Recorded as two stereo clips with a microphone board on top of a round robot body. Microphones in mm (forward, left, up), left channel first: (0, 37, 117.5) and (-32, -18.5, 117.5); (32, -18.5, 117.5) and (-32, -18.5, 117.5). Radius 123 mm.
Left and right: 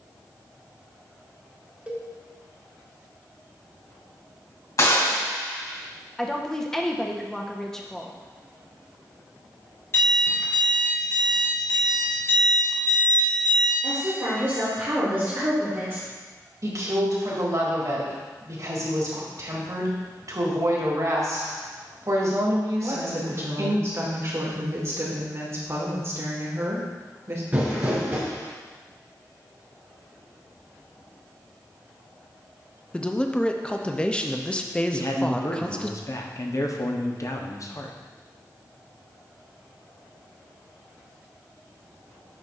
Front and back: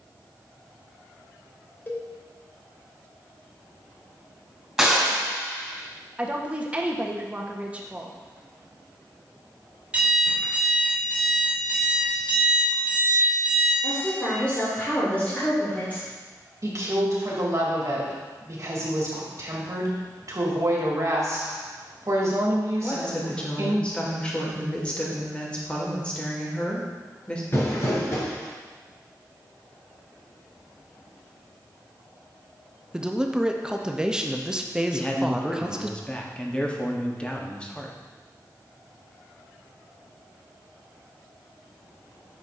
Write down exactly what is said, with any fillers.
I don't believe anybody could walk a ridgepole. Esther found herself powerless to cope with it. He killed for the love of it, because he was quick-tempered, to avoid arrest, for his own amusement. "What?" said the gentleman, stopping short in the midst of an immense puddle and staring at her. Miss The deliberate cultivation of this phase he of thought constitutes on his back, and therefore no doubt in his heart.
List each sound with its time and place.
1.9 s a cowbell: 55° right, 1.2 m
4.8 s a gunshot: 90° left, 3.5 m
6.2 s a woman speaking: 135° left, 1.1 m
9.9 s an alarm clock: 105° left, 1.8 m
13.8 s a woman speaking: 70° right, 3 m
16.6 s a woman speaking: 150° right, 2 m
22.8 s a woman speaking: 75° right, 2.0 m
27.5 s crumpling: 55° right, 1.9 m
32.9 s a man speaking: 110° left, 0.8 m
34.9 s a man speaking: 70° left, 1.1 m